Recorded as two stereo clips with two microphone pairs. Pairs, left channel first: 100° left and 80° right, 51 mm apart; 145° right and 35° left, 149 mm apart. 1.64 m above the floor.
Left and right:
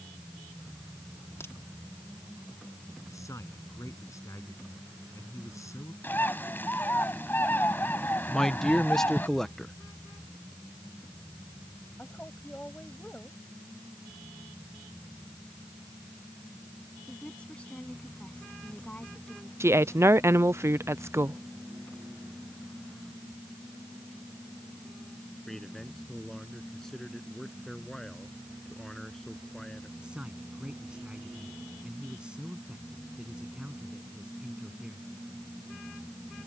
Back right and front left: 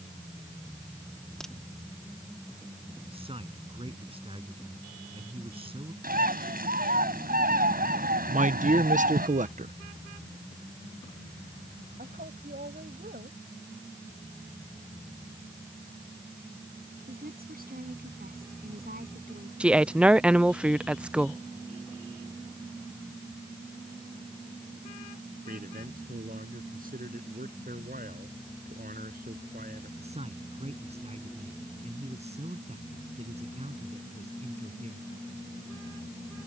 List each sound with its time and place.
1.4 s a crack: 130° left
3.1 s a man speaking: 85° left
6.0 s a bird: 50° left
8.3 s a man speaking: 20° left
12.0 s a woman speaking: 40° left
17.1 s a woman speaking: 30° left
19.6 s a woman speaking: 50° right
25.5 s a man speaking: 15° left
30.0 s a man speaking: 10° right